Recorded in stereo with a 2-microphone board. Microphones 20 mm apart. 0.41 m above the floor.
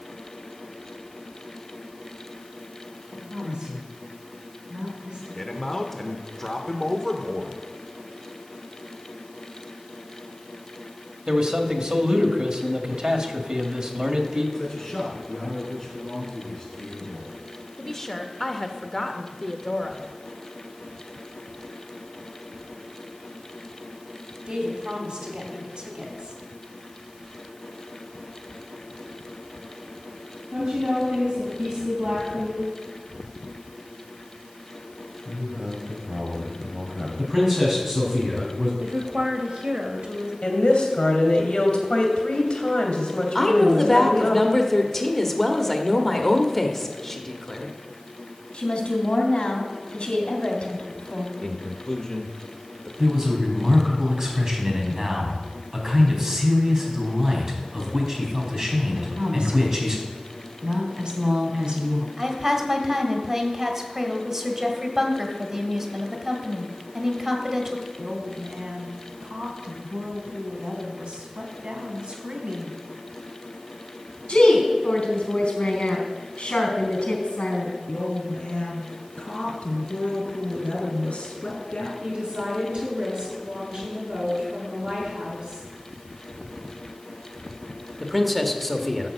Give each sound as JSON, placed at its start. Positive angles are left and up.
{"t": 3.1, "sound": "a woman speaking", "side_deg": -50, "distance_m": 2.0}
{"t": 5.3, "sound": "a man speaking", "side_deg": 20, "distance_m": 0.9}
{"t": 11.3, "sound": "a man speaking", "side_deg": -40, "distance_m": 1.6}
{"t": 14.6, "sound": "a man speaking", "side_deg": 15, "distance_m": 4.0}
{"t": 17.8, "sound": "a woman speaking", "side_deg": 25, "distance_m": 1.1}
{"t": 24.5, "sound": "a woman speaking", "side_deg": -55, "distance_m": 3.0}
{"t": 30.5, "sound": "a woman speaking", "side_deg": -65, "distance_m": 3.5}
{"t": 35.2, "sound": "a man speaking", "side_deg": -40, "distance_m": 1.9}
{"t": 37.2, "sound": "a man speaking", "side_deg": -20, "distance_m": 3.0}
{"t": 38.8, "sound": "a woman speaking", "side_deg": -50, "distance_m": 1.7}
{"t": 40.4, "sound": "a woman speaking", "side_deg": 60, "distance_m": 2.5}
{"t": 43.4, "sound": "a woman speaking", "side_deg": 20, "distance_m": 1.3}
{"t": 48.5, "sound": "a woman speaking", "side_deg": 55, "distance_m": 2.5}
{"t": 51.4, "sound": "a man speaking", "side_deg": 30, "distance_m": 0.9}
{"t": 53.0, "sound": "a man speaking", "side_deg": -30, "distance_m": 3.0}
{"t": 59.0, "sound": "a woman speaking", "side_deg": -50, "distance_m": 3.0}
{"t": 62.2, "sound": "a woman speaking", "side_deg": -20, "distance_m": 1.8}
{"t": 68.0, "sound": "a woman speaking", "side_deg": -75, "distance_m": 2.5}
{"t": 74.3, "sound": "a woman speaking", "side_deg": 70, "distance_m": 3.5}
{"t": 77.9, "sound": "a woman speaking", "side_deg": 75, "distance_m": 3.5}
{"t": 82.0, "sound": "a woman speaking", "side_deg": -60, "distance_m": 4.5}
{"t": 88.0, "sound": "a man speaking", "side_deg": 10, "distance_m": 1.1}